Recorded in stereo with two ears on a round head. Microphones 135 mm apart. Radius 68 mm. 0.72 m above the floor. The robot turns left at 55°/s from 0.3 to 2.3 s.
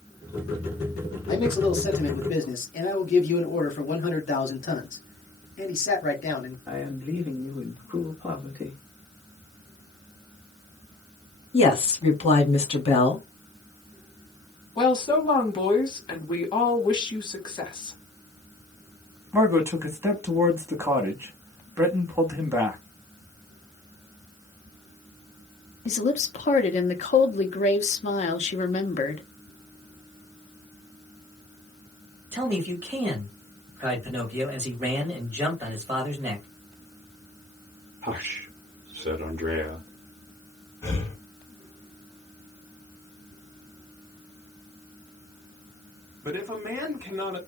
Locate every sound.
1.3 s a man speaking: 150° left, 1.0 m; by 6.6 s 95° left, 1.0 m
6.7 s a man speaking: 10° right (ahead or behind), 1.1 m
11.5 s a woman speaking: 40° left (ahead or behind), 1.1 m
14.8 s a woman speaking: 30° left (ahead or behind), 0.9 m
19.3 s a man speaking: 20° right (ahead or behind), 0.8 m
25.9 s a woman speaking: 50° left (ahead or behind), 0.6 m
32.3 s a man speaking: 15° right (ahead or behind), 1.6 m
38.0 s a man speaking: 50° right (ahead or behind), 0.8 m
40.8 s breathing: 25° left (ahead or behind), 1.3 m
46.2 s a man speaking: 20° right (ahead or behind), 1.0 m